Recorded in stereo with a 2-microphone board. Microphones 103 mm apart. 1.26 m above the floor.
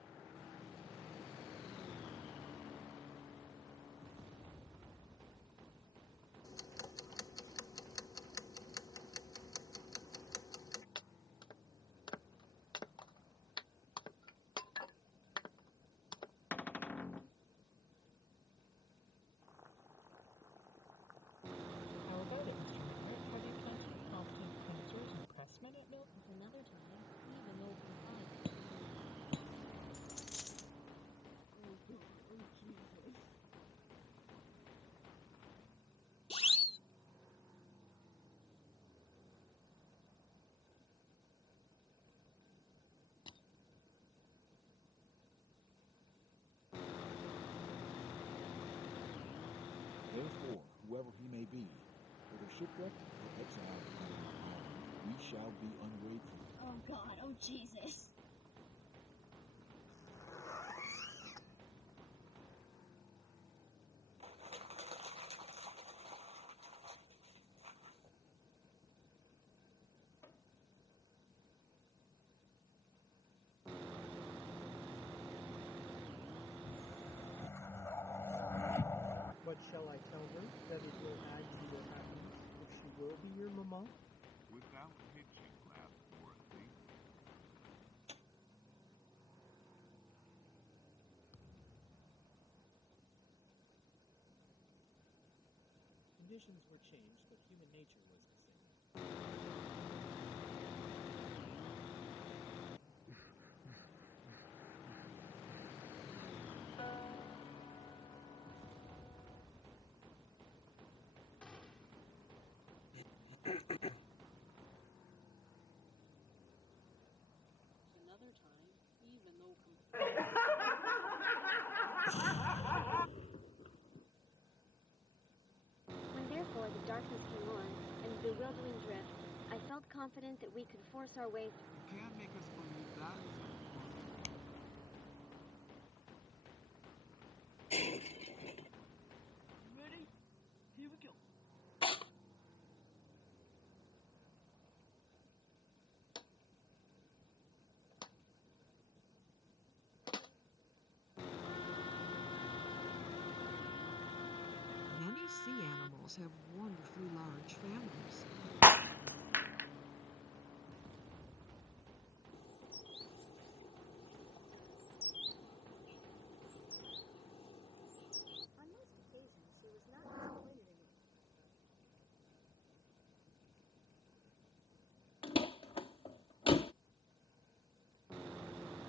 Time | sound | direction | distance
6.4 | ticking | 35° left (ahead or behind) | ?
10.9 | chopping | 45° left (ahead or behind) | ?
16.5 | a cupboard door | 15° left (ahead or behind) | ?
19.4 | boiling | 25° right (ahead or behind) | ?
22.1 | a woman speaking | 70° left (ahead or behind) | ?
26.1 | a woman speaking | 55° left (ahead or behind) | ?
28.4 | hammering | 55° right (ahead or behind) | ?
29.9 | a dropped coin | 5° left (ahead or behind) | ?
31.5 | a woman speaking | 85° left | ?
36.3 | a siren | 65° left (ahead or behind) | ?
43.3 | crushing | 50° left (ahead or behind) | ?
50.1 | a man speaking | 70° right (ahead or behind) | ?
56.6 | a woman speaking | 75° left (ahead or behind) | ?
59.9 | a zipper | 30° left (ahead or behind) | ?
64.2 | crushing | 65° right (ahead or behind) | ?
70.2 | a microwave | 25° left (ahead or behind) | ?
76.7 | a whoosh | 25° left (ahead or behind) | ?
79.4 | a woman speaking | 35° left (ahead or behind) | ?
84.5 | a man speaking | 15° right (ahead or behind) | ?
88.1 | tearing paper | 70° right (ahead or behind) | ?
91.3 | a thud | 15° left (ahead or behind) | ?
96.2 | a man speaking | 80° left | ?
103.1 | breathing | 20° right (ahead or behind) | ?
106.8 | a piano | 50° left (ahead or behind) | ?
111.4 | a gunshot | 10° left (ahead or behind) | ?
112.9 | throat clearing | 70° left (ahead or behind) | ?
117.8 | a woman speaking | 50° right (ahead or behind) | ?
119.9 | laughter | 20° left (ahead or behind) | ?
122.1 | an explosion | 70° left (ahead or behind) | ?
126.1 | a woman speaking | 10° left (ahead or behind) | ?
131.7 | a woman speaking | 5° left (ahead or behind) | ?
134.2 | a finger snap | 75° right (ahead or behind) | ?
137.7 | breaking glass | 70° left (ahead or behind) | ?
139.6 | a child speaking | 15° left (ahead or behind) | ?
141.8 | tearing paper | 55° left (ahead or behind) | ?
146.2 | a drawer | 45° left (ahead or behind) | ?
151.4 | a trumpet | 50° left (ahead or behind) | ?
154.9 | a woman speaking | 5° right (ahead or behind) | ?
158.6 | breaking glass | 20° right (ahead or behind) | ?
162.3 | a bird | 60° left (ahead or behind) | ?
168.6 | a woman speaking | 30° right (ahead or behind) | ?
169.9 | a whoosh | 45° right (ahead or behind) | ?
175.2 | a door slam | 55° left (ahead or behind) | ?